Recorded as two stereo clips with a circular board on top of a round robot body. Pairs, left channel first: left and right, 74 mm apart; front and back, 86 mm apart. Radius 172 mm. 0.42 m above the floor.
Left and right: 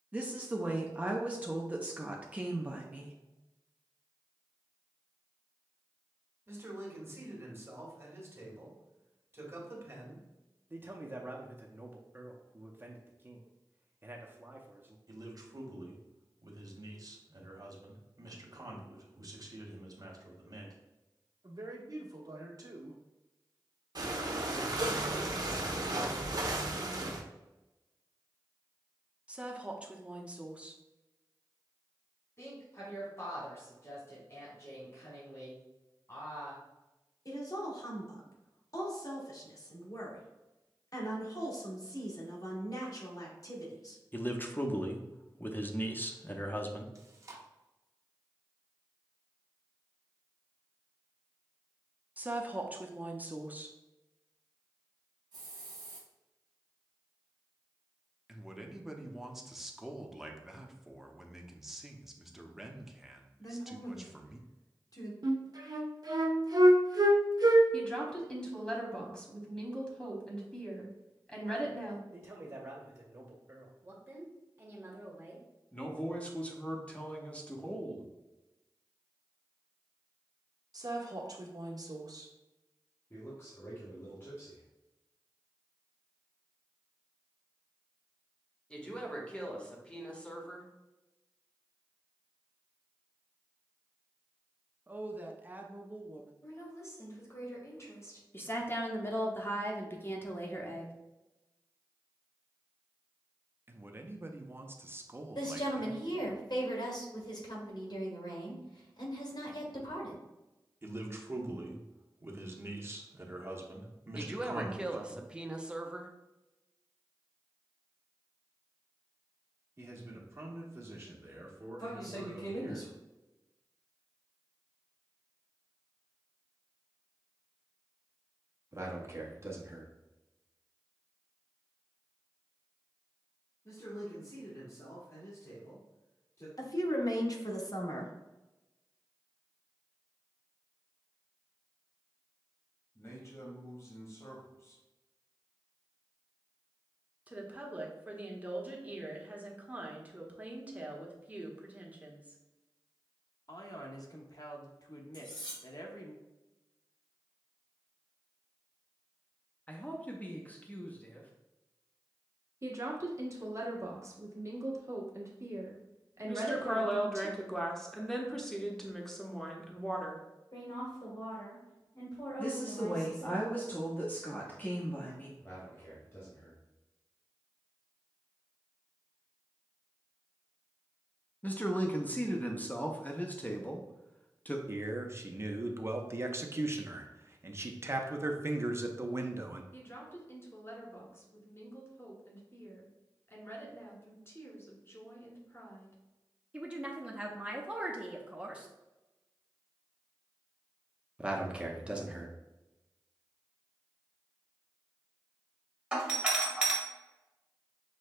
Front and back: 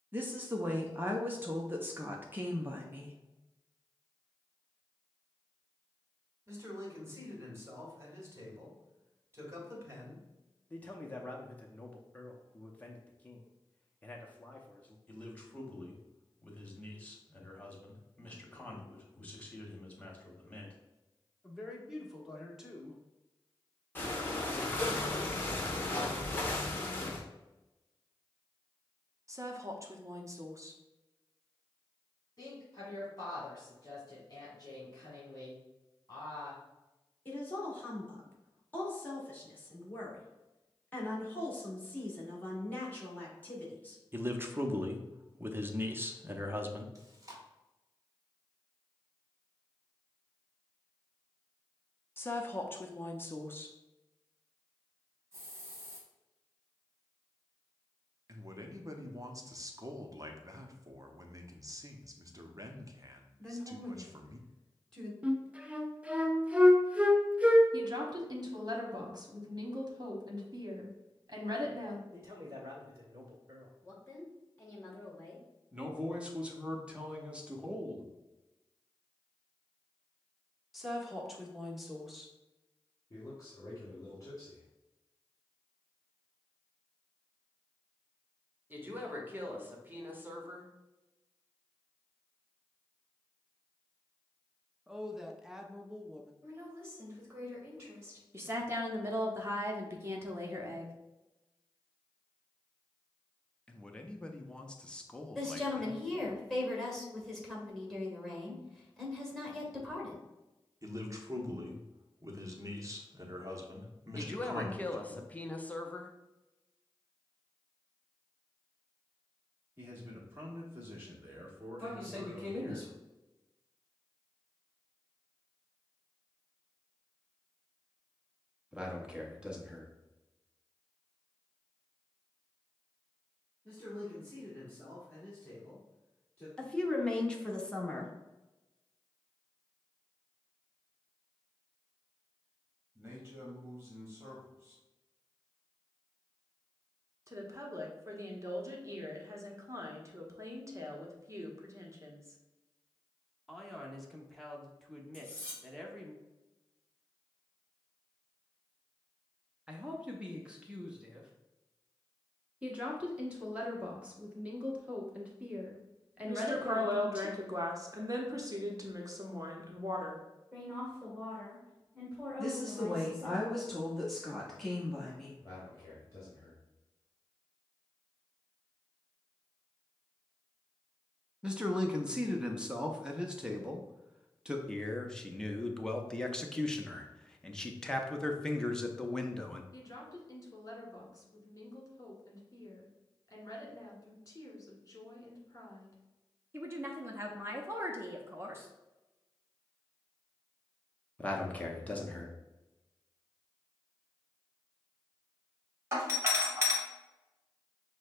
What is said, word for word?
This is the way I was told that Scott came by me. Mister Lincoln seated himself at his table, took up the pen. They tell me that Robin Hood, the noble earl who offended the king and had to fly for his... He lived frugally with his niece and her husband, Mister Conduit, who succeeded him as Master of the Mint. A very beautiful daughter, too. Serve hot with wine sauce. Think of your father, suggested Aunt Jane cunningly. Ah. It is all humbug, all selfishness and worry, an unwholesome season of unnatural activities. He lived frugally with his niece and her husband. Serve hot with wine sauce. And what anybody wants to scold like that for when they can sing as Mister Wren can is too much for me. He dropped it into a letterbox with mingled hope and fear, and read it now. They tell me that Robin Hood, the noble earl. What then? And your mother away? No voice was heard telling us to hold. Serve hot with wine sauce. He looks a regular little gypsy. Did you ever kill a subpoena server? Oh, that admirable woman. Reno listened with greater interest. She sat down in the middle of the hive and began to lay her egg. And what anybody wants to scold... This like gentleman that. Here favored us with his company during the reign, and has not yet departed. He lived frugally with his niece and her husband, Mister Did you ever Conduit. Kill a subpoena server? He has been a prominent physician there for... I thought you said you came in this week. But I don't care. It doesn't hurt. Mister Lincoln seated himself at his table. Took a few remained for the summer. Nature moves in circles. To the public, for the indulgent ear, it has inclined to a plain tale with few pretensions. Ion is compelled to admit that every... I hope to be excused if... He dropped it into a letterbox with mingled hope and fear, and Mister Carlyle drank a glass and then proceeded to mix some wine and water. Drain off the water and pour over. This is the way I was told that Scott came by me. I don't care. It doesn't hurt. Mister Lincoln seated himself at his table. Took here, she knew, dwelt the executioner, and she tapped with her fingers at the window and... He dropped it into a letterbox with mingled hope and fear, and read it now through tears of joy and pride. He would do nothing without my authority, of course. But I don't care. It doesn't hurt.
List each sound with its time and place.
0.1 s a woman speaking: 140° right, 0.8 m
6.5 s a man speaking: 135° right, 1.8 m
10.7 s a man speaking: 55° right, 0.9 m
15.1 s a man speaking: 70° right, 1.4 m
21.4 s a man speaking: 95° right, 1.4 m
23.9 s breathing: 65° right, 0.9 m
29.3 s a woman speaking: 155° right, 1.0 m
32.4 s a woman speaking: 50° left, 2 m
37.2 s a woman speaking: 65° left, 1.9 m
44.1 s a man speaking: 135° left, 0.8 m
47.0 s chewing: 135° right, 1.0 m
52.2 s a woman speaking: 40° right, 0.8 m
55.3 s a hiss: 125° right, 0.6 m
58.3 s a man speaking: 175° right, 0.9 m
63.4 s a woman speaking: 80° left, 1.8 m
65.2 s a flute: 110° right, 0.9 m
67.7 s a woman speaking: 170° left, 1.2 m
72.1 s a man speaking: 130° right, 1.5 m
73.8 s a woman speaking: 50° right, 1.3 m
75.7 s a man speaking: 125° left, 1.2 m
80.7 s a woman speaking: 90° right, 1.4 m
83.1 s a man speaking: 45° left, 2 m
88.7 s a woman speaking: 150° left, 1.3 m
94.9 s a woman speaking: 100° right, 0.8 m
96.4 s a woman speaking: 115° left, 1.4 m
98.3 s a woman speaking: 130° left, 0.9 m
103.7 s a man speaking: 70° right, 0.8 m
105.3 s a woman speaking: 85° left, 1.9 m
110.8 s a man speaking: 140° right, 1.1 m
114.2 s a woman speaking: 35° right, 0.8 m
119.8 s a man speaking: 125° right, 1.5 m
121.8 s a man speaking: 85° left, 2 m
128.7 s a man speaking: 105° right, 1.3 m
133.7 s a man speaking: 65° left, 2 m
136.6 s a woman speaking: 75° left, 1.1 m
142.9 s a man speaking: 110° left, 1.6 m
147.3 s a woman speaking: 150° right, 1.2 m
153.5 s a man speaking: 90° left, 1.2 m
155.1 s cutlery clinking: 75° left, 2.0 m
159.7 s a man speaking: 120° left, 0.9 m
162.6 s a woman speaking: 110° right, 1.5 m
166.3 s a woman speaking: 170° left, 0.9 m
170.5 s a woman speaking: 85° left, 1.8 m
172.4 s a woman speaking: 80° left, 1.4 m
175.4 s a man speaking: 45° left, 1.7 m
181.4 s a man speaking: 115° left, 0.8 m
184.7 s a man speaking: 75° right, 0.8 m
189.7 s a woman speaking: 40° left, 2 m
196.5 s a woman speaking: 150° right, 0.8 m
201.2 s a man speaking: 40° right, 1.1 m
205.9 s a doorbell: 155° right, 1.7 m